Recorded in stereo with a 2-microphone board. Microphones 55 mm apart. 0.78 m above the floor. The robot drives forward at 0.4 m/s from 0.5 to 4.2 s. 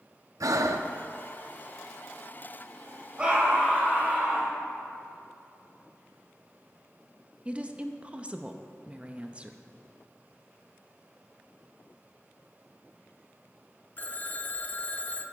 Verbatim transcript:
It is impossible, Mary answered.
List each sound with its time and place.
0.4 s breathing: 80° right, 0.6 m; by 0.9 s 65° right (ahead or behind), 0.6 m
3.2 s a scream: 20° right (ahead or behind), 4.5 m
7.5 s a woman speaking: 25° right (ahead or behind), 0.6 m
14.0 s a phone ringing: 35° left (ahead or behind), 0.8 m